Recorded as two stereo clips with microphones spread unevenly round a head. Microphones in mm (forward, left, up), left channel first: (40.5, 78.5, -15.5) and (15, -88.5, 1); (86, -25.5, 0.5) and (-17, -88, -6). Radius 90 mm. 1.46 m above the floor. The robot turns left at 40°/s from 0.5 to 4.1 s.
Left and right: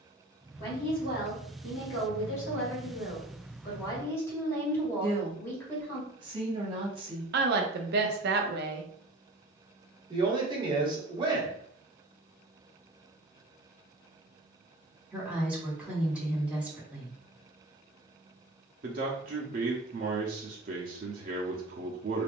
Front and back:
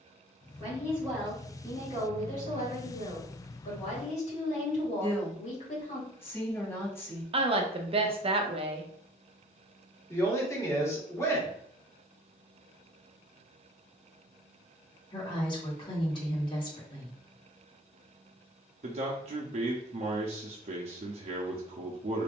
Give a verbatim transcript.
When he is well, he may go whithersoever he will, but while he is too lame to walk, Dill. weak with hunger. Seen or not seen? I like them best that way. The only thing is, when? Her eyes were clinging to him desperately. The doctor bathed Marius' face and hair with cold water.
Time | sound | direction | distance
0.6 | a woman speaking | 145° left | 1.9 m
5.0 | a woman speaking | 40° right | 1.7 m
7.3 | a woman speaking | 110° right | 0.7 m
10.1 | a woman speaking | 35° right | 1.9 m
15.1 | a woman speaking | 15° right | 2.0 m
18.8 | a man speaking | 140° right | 0.6 m